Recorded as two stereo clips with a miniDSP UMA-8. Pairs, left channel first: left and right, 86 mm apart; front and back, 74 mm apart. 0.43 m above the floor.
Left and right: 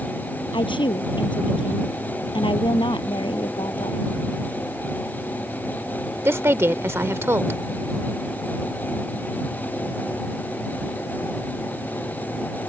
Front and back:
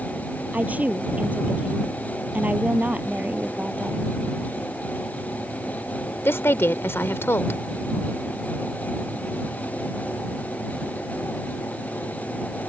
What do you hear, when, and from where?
0.5 s a woman speaking: 110° left
6.2 s a woman speaking: 40° right